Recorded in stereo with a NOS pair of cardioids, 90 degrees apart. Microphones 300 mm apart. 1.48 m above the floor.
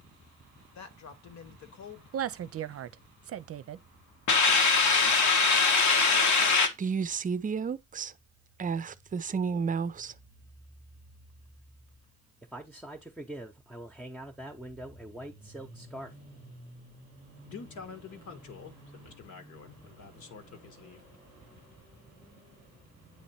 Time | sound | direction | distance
0.8 | a man speaking | 60° left | 1.6 m
2.1 | a woman speaking | 50° right | 0.7 m
4.3 | a hiss | 65° left | 1.3 m
6.8 | a woman speaking | 25° right | 0.6 m
12.4 | a man speaking | straight ahead | 0.9 m
17.5 | a man speaking | 70° left | 1.6 m